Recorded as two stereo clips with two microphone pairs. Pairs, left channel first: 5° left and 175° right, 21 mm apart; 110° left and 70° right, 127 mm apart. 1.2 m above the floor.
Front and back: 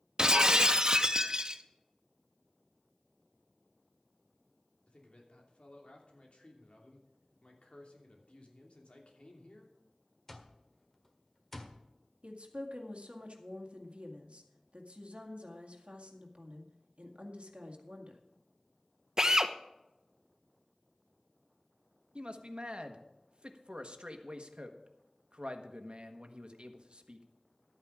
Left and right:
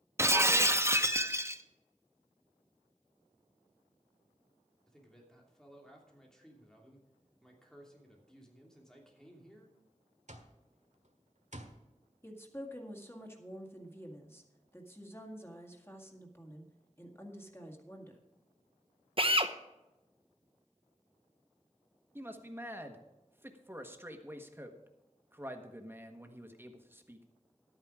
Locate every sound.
0.2 s breaking glass: 135° right, 0.7 m
4.9 s a man speaking: 20° left, 3 m
10.3 s an alarm clock: 65° right, 1.6 m
12.2 s a woman speaking: straight behind, 2.0 m
19.2 s a drill: 115° right, 0.8 m
22.1 s a man speaking: 145° right, 1.4 m